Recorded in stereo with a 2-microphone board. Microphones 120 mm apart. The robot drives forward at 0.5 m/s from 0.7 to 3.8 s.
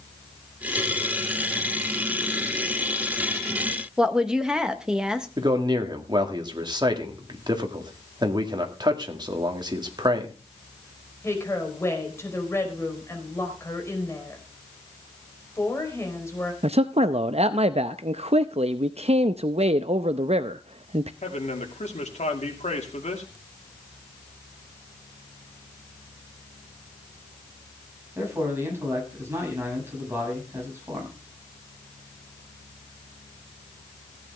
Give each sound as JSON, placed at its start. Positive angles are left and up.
{"t": 4.0, "sound": "a woman speaking", "side_deg": -5, "distance_m": 1.2}
{"t": 5.4, "sound": "a man speaking", "side_deg": -35, "distance_m": 1.9}
{"t": 11.2, "sound": "a woman speaking", "side_deg": 20, "distance_m": 4.5}
{"t": 16.6, "sound": "a man speaking", "side_deg": -60, "distance_m": 0.5}
{"t": 21.2, "sound": "a man speaking", "side_deg": 70, "distance_m": 2.5}
{"t": 28.1, "sound": "a man speaking", "side_deg": -20, "distance_m": 7.0}